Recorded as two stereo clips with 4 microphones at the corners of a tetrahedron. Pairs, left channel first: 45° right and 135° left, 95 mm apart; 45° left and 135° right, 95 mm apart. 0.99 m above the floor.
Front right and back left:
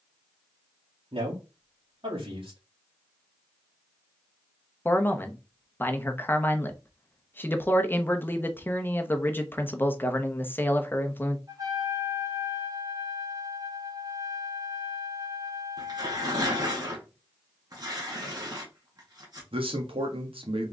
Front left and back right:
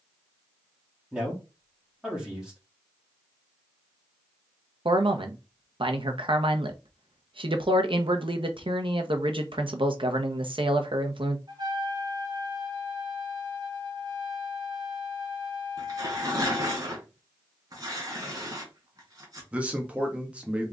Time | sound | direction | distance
1.1 | a man speaking | 140° left | 2.5 m
4.8 | a man speaking | 110° right | 0.9 m
11.5 | a trumpet | 175° right | 1.5 m
15.8 | tearing paper | straight behind | 2 m
19.5 | a man speaking | 150° left | 1.4 m